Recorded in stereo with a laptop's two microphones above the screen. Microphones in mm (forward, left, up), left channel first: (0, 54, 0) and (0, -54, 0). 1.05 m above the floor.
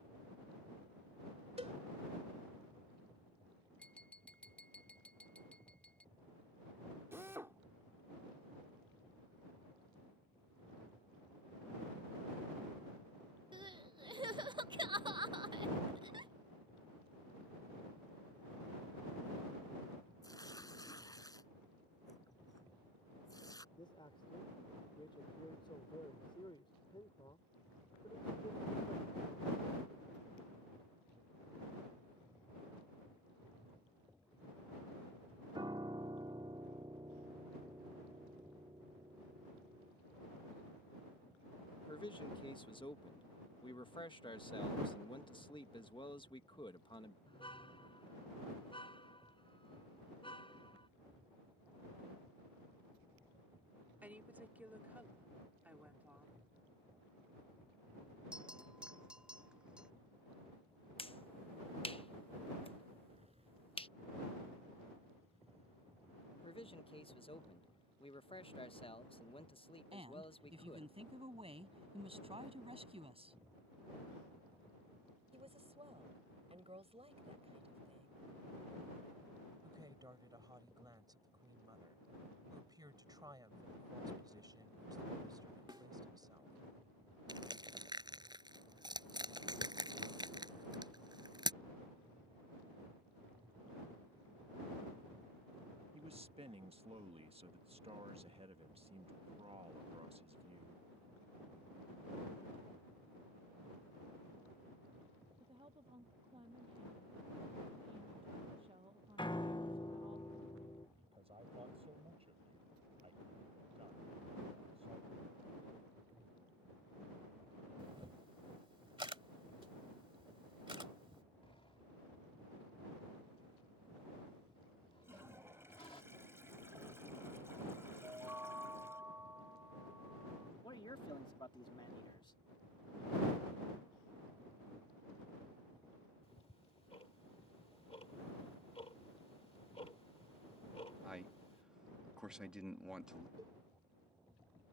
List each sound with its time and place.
1.6 s a cowbell: 80° right
3.8 s tapping: 15° left (ahead or behind)
7.1 s a drill: 25° right (ahead or behind)
13.5 s crying: 50° right (ahead or behind)
20.2 s tearing paper: 40° left (ahead or behind)
23.8 s a man speaking: 50° left (ahead or behind)
35.5 s a piano: 45° right (ahead or behind)
41.8 s a man speaking: 55° left (ahead or behind)
47.3 s a car horn: 55° left (ahead or behind)
54.0 s a woman speaking: 15° right (ahead or behind)
58.3 s a bell: 10° right (ahead or behind)
61.0 s a finger snap: 60° left (ahead or behind)
63.1 s a sliding door: 90° right
66.3 s a man speaking: 60° left (ahead or behind)
69.9 s a woman speaking: 65° right (ahead or behind)
75.3 s a woman speaking: 75° right (ahead or behind)
79.6 s a woman speaking: 40° right (ahead or behind)
85.7 s a snare drum: 45° right (ahead or behind)
87.3 s crushing: 45° right (ahead or behind)
95.9 s a man speaking: 70° right (ahead or behind)
105.4 s a woman speaking: 65° right (ahead or behind)
109.2 s a piano: 50° left (ahead or behind)
111.0 s a man speaking: 70° right (ahead or behind)
117.8 s a camera shutter: 55° right (ahead or behind)
121.4 s a sliding door: 60° left (ahead or behind)
125.0 s a toilet flushing: 25° right (ahead or behind)
128.0 s a chime: 25° right (ahead or behind)
130.6 s a man speaking: 50° left (ahead or behind)
136.2 s ticking: 75° left (ahead or behind)
141.0 s a man speaking: 10° right (ahead or behind)
143.4 s a cowbell: 40° right (ahead or behind)